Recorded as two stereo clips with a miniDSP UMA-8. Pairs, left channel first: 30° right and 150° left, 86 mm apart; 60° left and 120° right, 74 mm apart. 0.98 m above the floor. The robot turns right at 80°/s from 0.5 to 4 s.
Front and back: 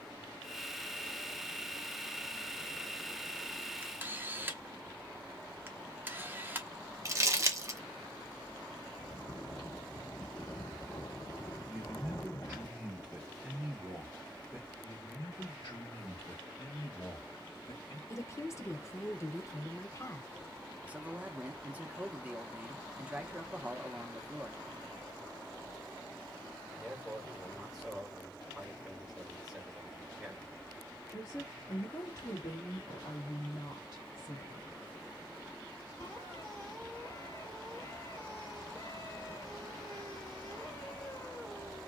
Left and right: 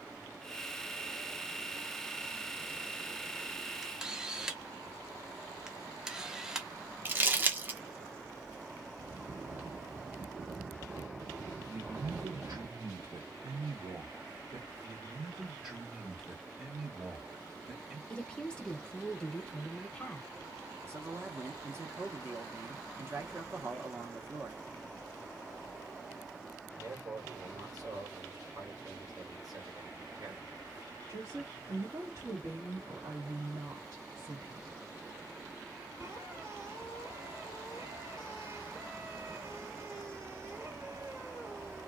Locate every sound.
3.8 s a camera shutter: 155° left, 0.6 m; by 6.7 s 170° left, 0.6 m
7.0 s crumpling: 175° right, 0.7 m
9.0 s snoring: 65° right, 1.0 m
11.7 s a man speaking: 145° right, 0.8 m
14.8 s a man speaking: 50° right, 1.3 m
18.1 s a woman speaking: 5° right, 0.7 m
20.9 s a man speaking: 150° right, 0.8 m
26.7 s a man speaking: 125° right, 1.4 m
31.1 s a woman speaking: 70° right, 1.3 m
36.0 s a squeak: 65° right, 1.8 m